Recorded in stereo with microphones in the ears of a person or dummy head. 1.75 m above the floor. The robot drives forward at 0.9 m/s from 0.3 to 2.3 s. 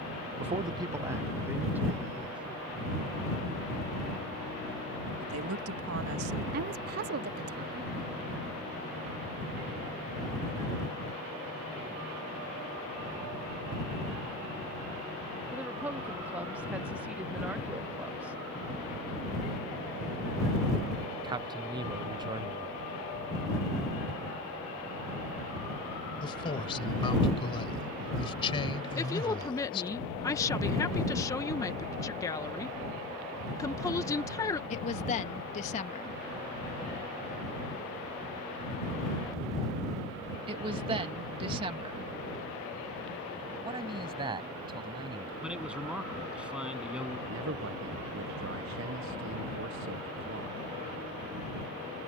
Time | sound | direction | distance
0.4 | a man speaking | 40° right (ahead or behind) | ?
5.2 | a woman speaking | 85° right | ?
6.5 | a woman speaking | 55° right (ahead or behind) | ?
15.5 | a woman speaking | 5° right (ahead or behind) | ?
21.2 | a man speaking | 25° right (ahead or behind) | ?
26.2 | a man speaking | 30° left (ahead or behind) | ?
29.0 | a woman speaking | 20° left (ahead or behind) | ?
34.7 | a woman speaking | 45° left (ahead or behind) | ?
40.5 | a woman speaking | 30° right (ahead or behind) | ?
43.6 | a man speaking | 30° right (ahead or behind) | ?
45.4 | a man speaking | 10° right (ahead or behind) | ?
47.3 | a man speaking | 75° right (ahead or behind) | ?